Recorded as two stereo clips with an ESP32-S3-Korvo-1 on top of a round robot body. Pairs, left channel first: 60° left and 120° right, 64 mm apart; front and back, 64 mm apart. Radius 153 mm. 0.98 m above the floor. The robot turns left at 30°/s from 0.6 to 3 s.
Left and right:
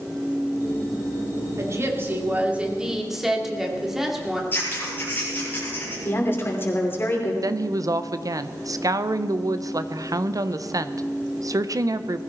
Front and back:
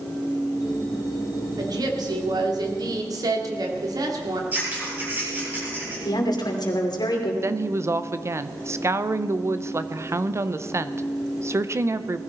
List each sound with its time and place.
1.6 s a woman speaking: 160° right, 2.5 m; by 4.4 s 155° left, 2.5 m
4.5 s scissors: 120° left, 8.5 m
6.0 s a woman speaking: straight ahead, 2.5 m
7.4 s a woman speaking: 140° right, 1.0 m